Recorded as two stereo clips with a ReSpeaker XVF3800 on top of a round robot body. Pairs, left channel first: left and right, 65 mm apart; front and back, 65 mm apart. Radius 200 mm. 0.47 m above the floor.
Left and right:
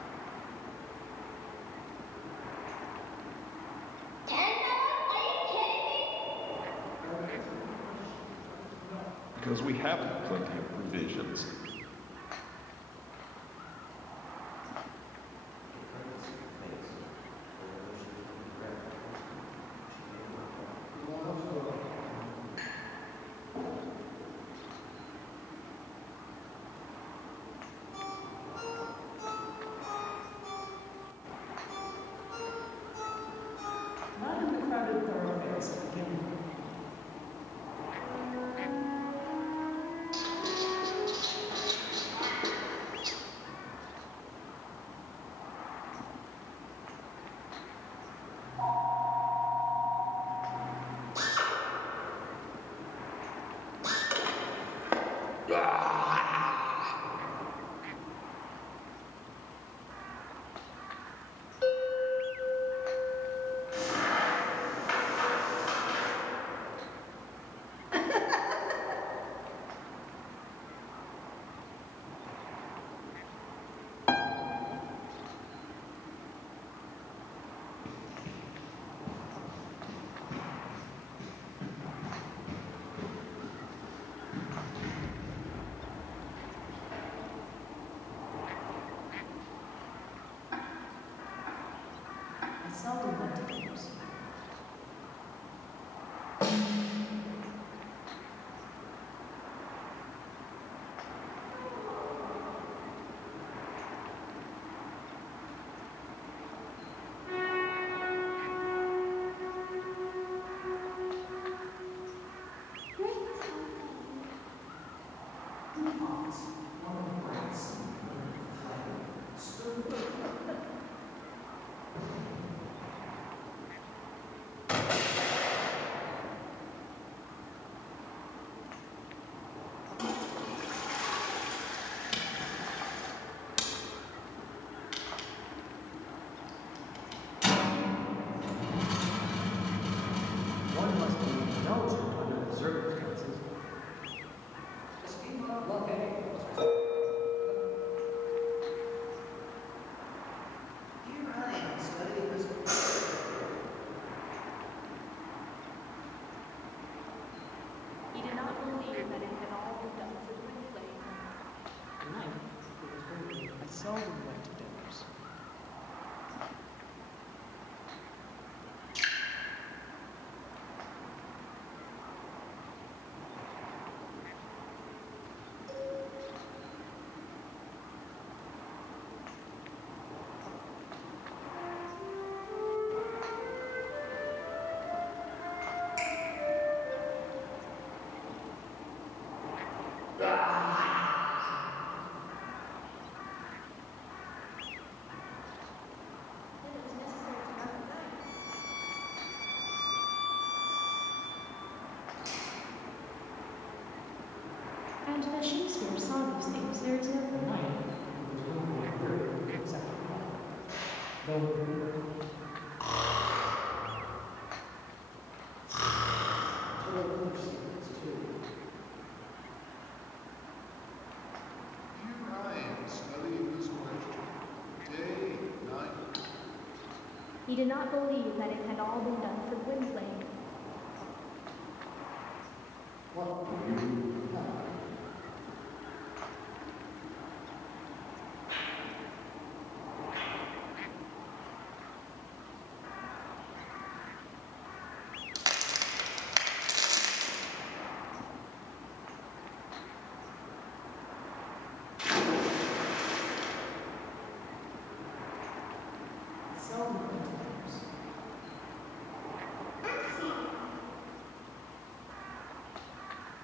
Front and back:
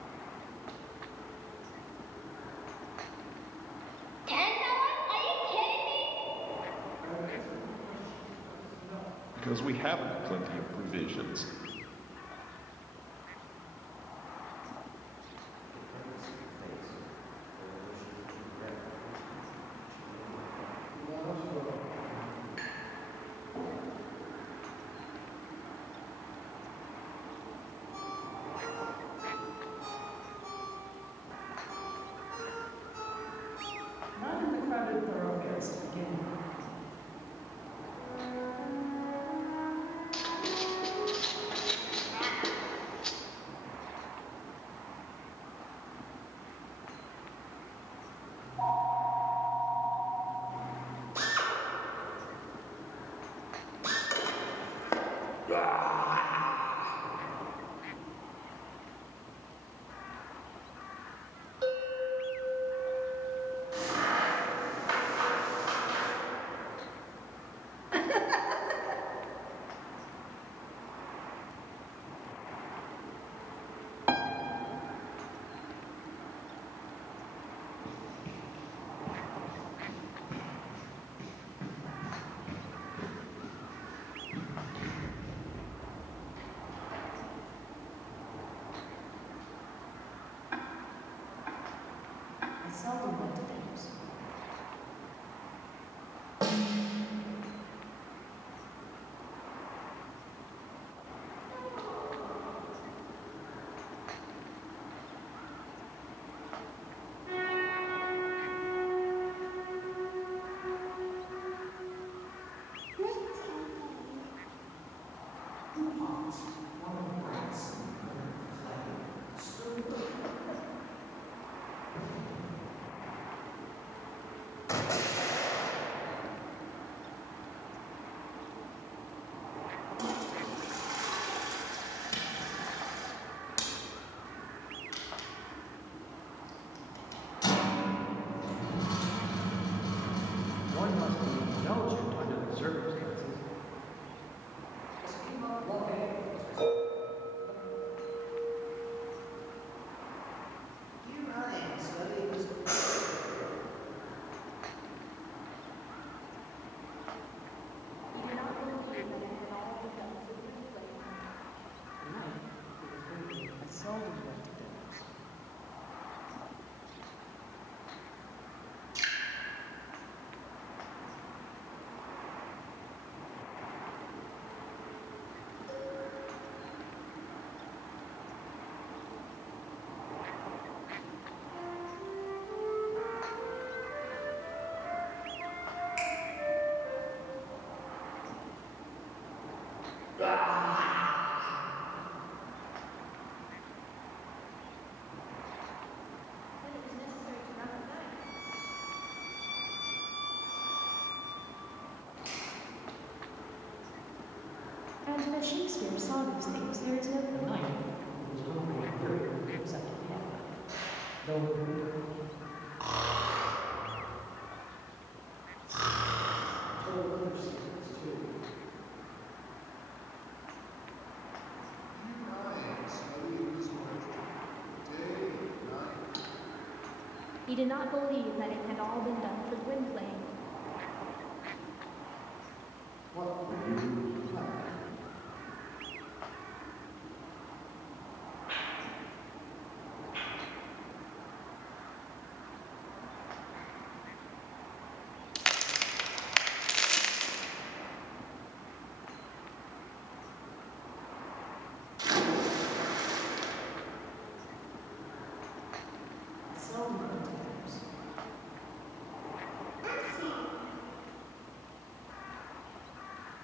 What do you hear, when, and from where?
4.3 s a shout: 105° right, 1.8 m
7.0 s a man speaking: 150° left, 3 m
9.4 s a man speaking: 125° right, 0.9 m
15.6 s a man speaking: 145° left, 1.9 m
20.9 s a man speaking: 130° left, 1.4 m
22.6 s tapping: 75° right, 3 m
27.9 s a ringtone: 135° right, 3 m
34.2 s a woman speaking: 135° left, 1.8 m
38.0 s a flute: 35° right, 1.3 m
40.1 s writing: 80° right, 0.7 m
42.1 s a cat meowing: 105° right, 1.1 m
48.4 s a phone ringing: 90° right, 3 m
51.1 s a drill: 130° right, 2 m
54.1 s dishes clattering: 35° right, 0.9 m
55.5 s a scream: straight ahead, 1.2 m
61.6 s a bell: 165° left, 0.5 m
63.7 s a crack: 175° left, 2.5 m
67.9 s laughter: 130° right, 0.9 m
74.1 s a piano: 135° left, 0.9 m
77.8 s running footsteps: 10° left, 0.5 m; by 85.3 s 125° right, 4 m
84.5 s running footsteps: 110° right, 1.2 m; by 90.1 s 150° right, 4 m
90.5 s ticking: 120° right, 0.7 m
92.6 s a woman speaking: 165° left, 1.8 m
96.4 s a snare drum: 145° left, 0.6 m
101.5 s a squeak: 95° right, 1.5 m
107.2 s a trumpet: 140° right, 2.5 m
113.0 s a child speaking: 140° right, 0.8 m
115.8 s a woman speaking: 95° right, 2.5 m
119.8 s a giggle: 5° left, 0.6 m
121.9 s an explosion: 50° right, 0.8 m
124.7 s an explosion: 20° left, 1.2 m
130.0 s a toilet flushing: 165° left, 0.9 m
132.1 s a camera shutter: 10° right, 1.7 m
137.4 s a rattle: 5° right, 1.8 m
140.7 s a man speaking: 65° right, 1.5 m
145.0 s a man speaking: straight behind, 2.5 m
146.6 s a bell: 40° right, 2.5 m
151.0 s a man speaking: 175° right, 1.9 m
152.7 s breathing: 55° right, 1.8 m
158.1 s a woman speaking: 5° right, 1.1 m
162.0 s a man speaking: 15° left, 0.9 m
163.6 s a woman speaking: 10° left, 0.8 m
168.9 s dripping: 175° left, 2 m
175.7 s a cowbell: 55° right, 1.5 m
181.5 s a flute: 125° right, 1.4 m
186.0 s a finger snap: 100° right, 3 m
190.2 s a scream: 130° right, 2.5 m
196.6 s a woman speaking: 130° left, 1.3 m
198.2 s a violin: 130° left, 0.5 m
202.2 s a camera shutter: 120° right, 2.5 m
205.1 s a woman speaking: 150° right, 1.4 m
207.3 s a man speaking: 115° left, 1.5 m
210.7 s a gunshot: 145° left, 2.5 m
212.8 s snoring: 140° left, 2 m
216.7 s a man speaking: 130° right, 2.5 m
221.9 s a man speaking: 5° left, 1.6 m
226.1 s a splash: 150° left, 1.1 m
227.5 s a woman speaking: 115° left, 0.7 m
233.1 s a man speaking: 65° right, 2.5 m
238.5 s a whoosh: 115° right, 2.5 m
245.3 s a crack: 80° right, 0.7 m
252.0 s a splash: 170° right, 0.6 m
256.5 s a woman speaking: 145° right, 2.5 m
259.8 s a child speaking: 160° left, 1.7 m